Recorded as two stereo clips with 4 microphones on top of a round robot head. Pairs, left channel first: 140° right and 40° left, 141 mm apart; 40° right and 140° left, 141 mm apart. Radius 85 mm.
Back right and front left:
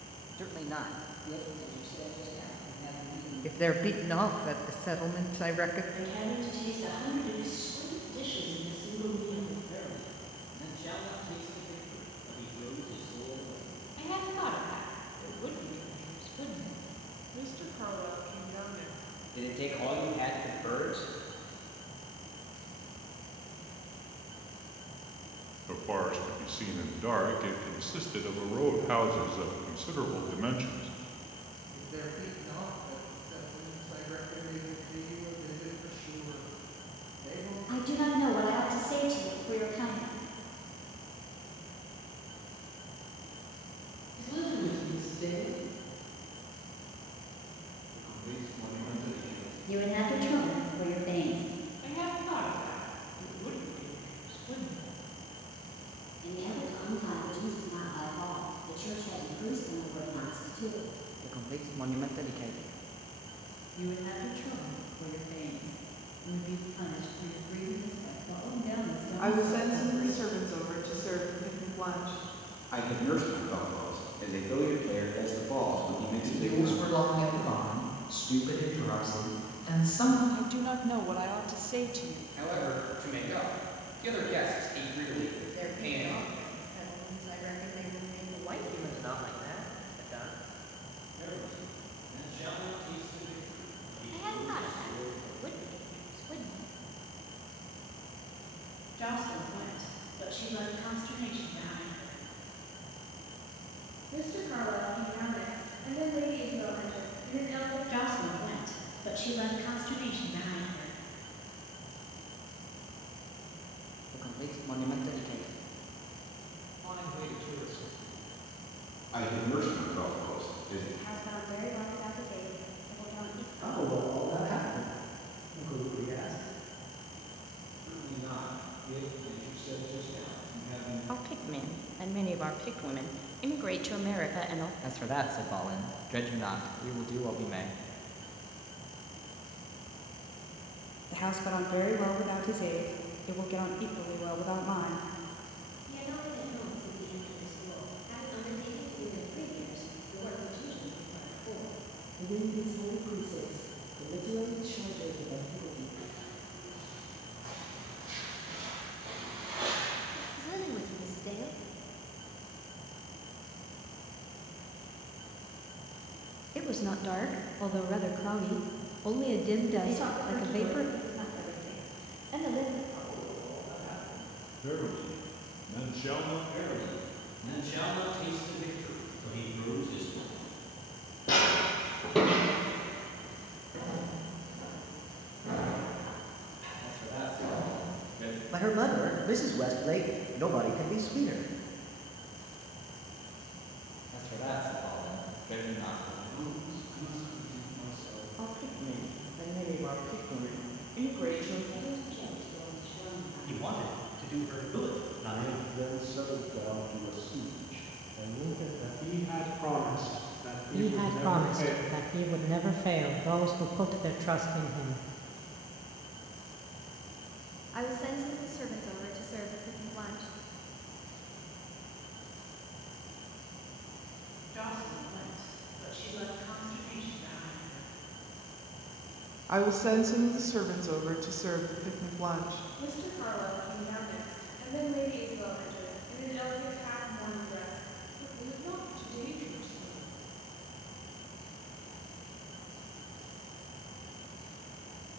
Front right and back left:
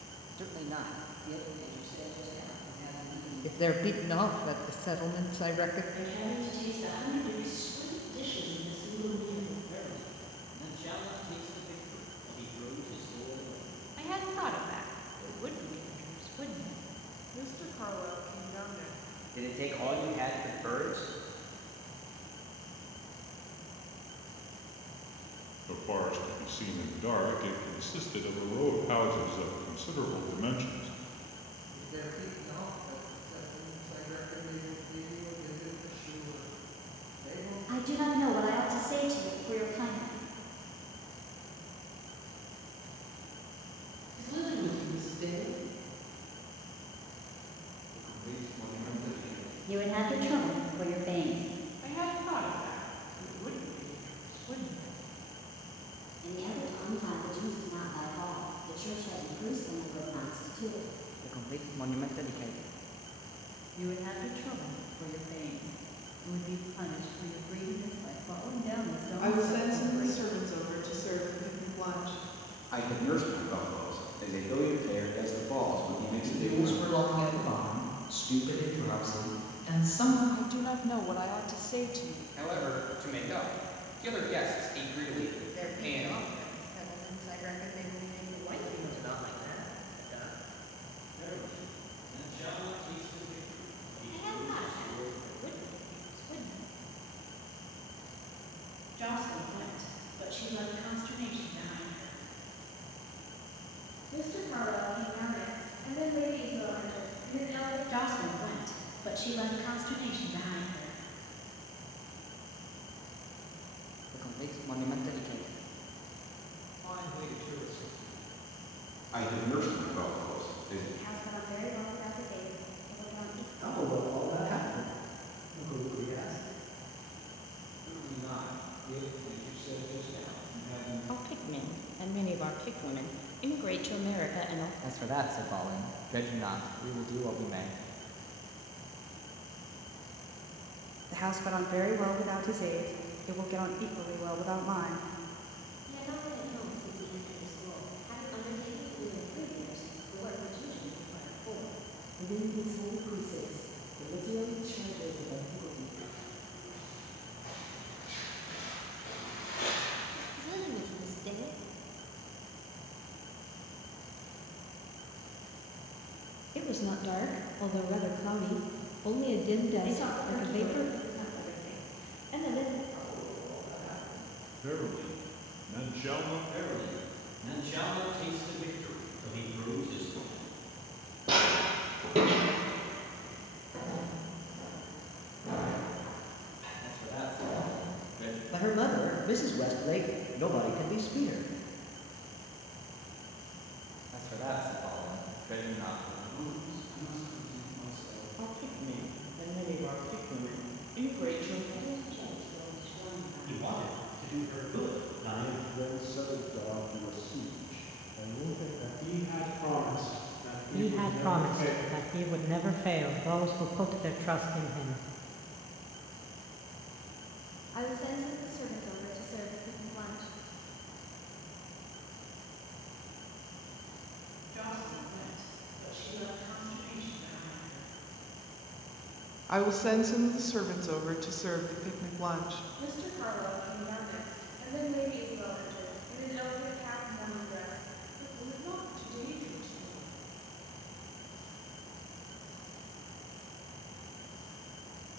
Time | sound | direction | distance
0.4 | a man speaking | 100° left | 0.5 m
3.4 | a woman speaking | 65° right | 0.5 m
5.9 | a woman speaking | 100° left | 2.5 m
9.7 | a man speaking | 90° right | 1.1 m
14.0 | a woman speaking | 145° right | 0.9 m
17.3 | a woman speaking | 30° left | 0.7 m
19.4 | a man speaking | 160° right | 1.0 m
25.7 | a man speaking | 40° right | 0.8 m
31.7 | a woman speaking | 95° left | 1.0 m
37.7 | a woman speaking | 170° right | 1.0 m
44.2 | a woman speaking | 165° left | 2.5 m
47.9 | a man speaking | 40° left | 1.9 m
49.7 | a woman speaking | 145° right | 1.2 m
51.8 | a woman speaking | 110° right | 1.5 m
56.2 | a woman speaking | 100° right | 1.9 m
61.2 | a man speaking | 5° left | 0.5 m
63.8 | a woman speaking | 120° right | 1.2 m
69.2 | a woman speaking | 65° right | 1.2 m
72.7 | a man speaking | 85° right | 1.3 m
76.2 | a woman speaking | 85° right | 1.4 m
80.3 | a woman speaking | 5° left | 0.6 m
82.4 | a man speaking | 50° left | 1.7 m
85.4 | a woman speaking | 45° left | 1.5 m
88.3 | a man speaking | 120° left | 1.1 m
91.2 | a man speaking | 30° left | 1.9 m
94.1 | a woman speaking | 40° right | 1.1 m
99.0 | a woman speaking | 170° left | 1.8 m
104.1 | a woman speaking | straight ahead | 1.3 m
107.9 | a woman speaking | 110° right | 1.3 m
114.1 | a man speaking | 90° right | 0.9 m
116.8 | a woman speaking | straight ahead | 1.7 m
119.1 | a man speaking | 105° right | 1.6 m
121.0 | a woman speaking | 85° right | 1.1 m
123.6 | a man speaking | 105° left | 2.0 m
127.8 | a man speaking | 40° left | 1.7 m
131.1 | a woman speaking | 50° right | 0.6 m
134.8 | a man speaking | 140° left | 0.6 m
141.1 | a woman speaking | 170° right | 0.7 m
145.9 | a woman speaking | 110° right | 1.5 m
152.2 | a woman speaking | 80° left | 1.1 m
156.0 | footsteps | 20° left | 2.5 m
160.4 | a woman speaking | 160° left | 0.7 m
166.6 | a woman speaking | 55° right | 0.7 m
169.8 | a woman speaking | 10° right | 1.3 m
172.9 | a man speaking | 95° left | 3 m
174.6 | a man speaking | 155° right | 0.7 m
176.5 | a man speaking | 145° right | 2.5 m
180.2 | footsteps | 155° right | 2 m
186.8 | a man speaking | 10° left | 1.5 m
188.5 | a man speaking | 20° right | 0.9 m
194.1 | a man speaking | 160° right | 1.5 m
196.0 | a man speaking | 65° left | 2.0 m
198.4 | a woman speaking | 100° left | 0.8 m
201.7 | a woman speaking | straight behind | 1.8 m
203.5 | a man speaking | 125° left | 2.0 m
205.3 | a man speaking | 5° left | 0.8 m
209.0 | a man speaking | 55° right | 1.1 m
210.7 | a man speaking | 70° left | 0.5 m
217.7 | a woman speaking | 50° right | 0.7 m
224.5 | a woman speaking | 140° left | 1.7 m
229.5 | a woman speaking | 45° left | 0.6 m
232.8 | a woman speaking | 170° right | 1.5 m
238.3 | a woman speaking | 80° left | 1.7 m